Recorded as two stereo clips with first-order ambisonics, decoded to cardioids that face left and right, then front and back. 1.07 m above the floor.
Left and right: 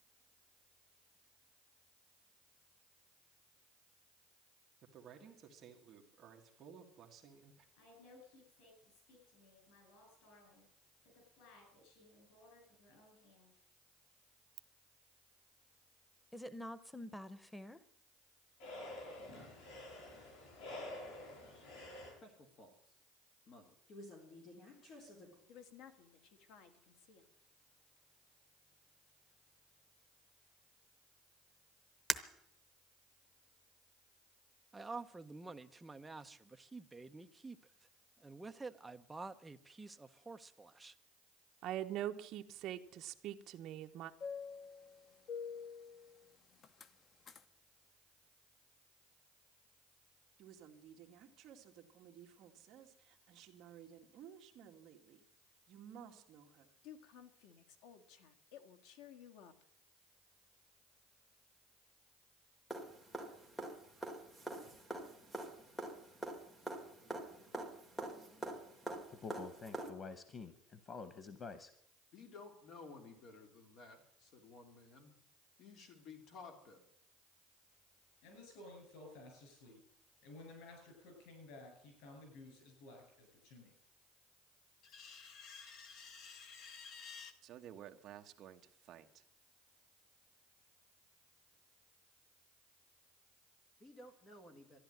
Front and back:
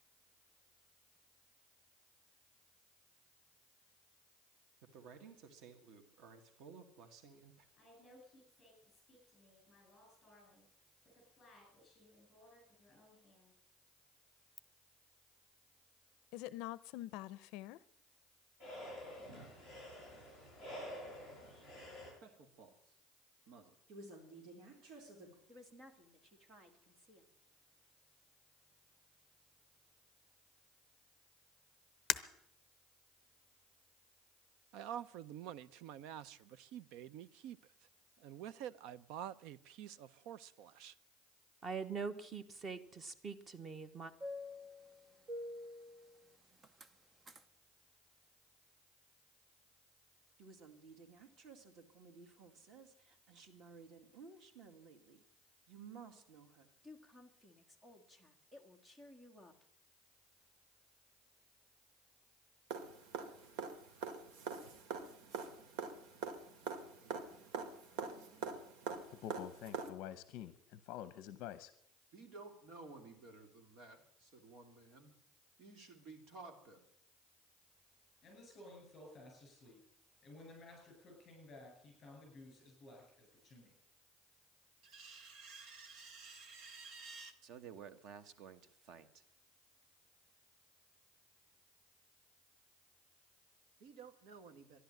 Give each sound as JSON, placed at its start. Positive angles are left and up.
{"t": 4.8, "sound": "a man speaking", "azimuth_deg": -145, "distance_m": 1.8}
{"t": 7.8, "sound": "a woman speaking", "azimuth_deg": 70, "distance_m": 9.5}
{"t": 14.6, "sound": "a ringtone", "azimuth_deg": -80, "distance_m": 0.9}
{"t": 16.3, "sound": "a woman speaking", "azimuth_deg": 5, "distance_m": 0.6}
{"t": 18.6, "sound": "breathing", "azimuth_deg": 105, "distance_m": 10.0}
{"t": 22.2, "sound": "a man speaking", "azimuth_deg": 145, "distance_m": 1.8}
{"t": 23.9, "sound": "a woman speaking", "azimuth_deg": 140, "distance_m": 4.0}
{"t": 25.5, "sound": "a woman speaking", "azimuth_deg": 115, "distance_m": 2.5}
{"t": 32.1, "sound": "breaking glass", "azimuth_deg": 10, "distance_m": 0.8}
{"t": 34.7, "sound": "a man speaking", "azimuth_deg": -175, "distance_m": 0.6}
{"t": 41.6, "sound": "a woman speaking", "azimuth_deg": -120, "distance_m": 1.0}
{"t": 44.2, "sound": "a chime", "azimuth_deg": 125, "distance_m": 0.7}
{"t": 50.4, "sound": "a woman speaking", "azimuth_deg": -140, "distance_m": 2.0}
{"t": 56.8, "sound": "a woman speaking", "azimuth_deg": 100, "distance_m": 1.6}
{"t": 62.7, "sound": "dripping", "azimuth_deg": 175, "distance_m": 2.0}
{"t": 69.1, "sound": "a man speaking", "azimuth_deg": 30, "distance_m": 0.8}
{"t": 72.1, "sound": "a man speaking", "azimuth_deg": 135, "distance_m": 3.0}
{"t": 78.2, "sound": "a man speaking", "azimuth_deg": 70, "distance_m": 9.5}
{"t": 84.8, "sound": "cutlery clinking", "azimuth_deg": 135, "distance_m": 1.4}
{"t": 87.4, "sound": "a man speaking", "azimuth_deg": -140, "distance_m": 1.2}
{"t": 93.8, "sound": "a man speaking", "azimuth_deg": 160, "distance_m": 1.8}